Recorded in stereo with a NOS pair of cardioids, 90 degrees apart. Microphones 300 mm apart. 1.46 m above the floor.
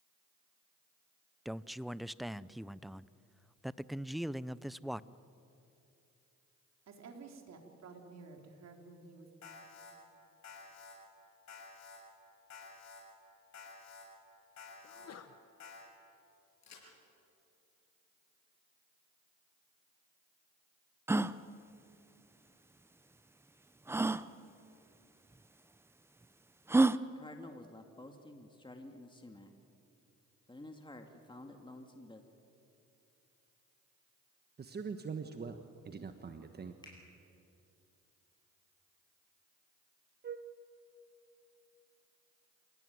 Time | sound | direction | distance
1.4 | a man speaking | straight ahead | 0.6 m
6.9 | a woman speaking | 60° right | 4 m
9.4 | an alarm | 65° left | 8.5 m
14.8 | a sneeze | 55° left | 1.3 m
16.6 | a crack | 65° left | 7 m
21.1 | a gasp | 10° right | 0.6 m
27.1 | a man speaking | 15° left | 2 m
34.6 | a man speaking | 35° right | 1.4 m
36.8 | a finger snap | 15° left | 9 m
40.2 | a flute | 35° right | 1.4 m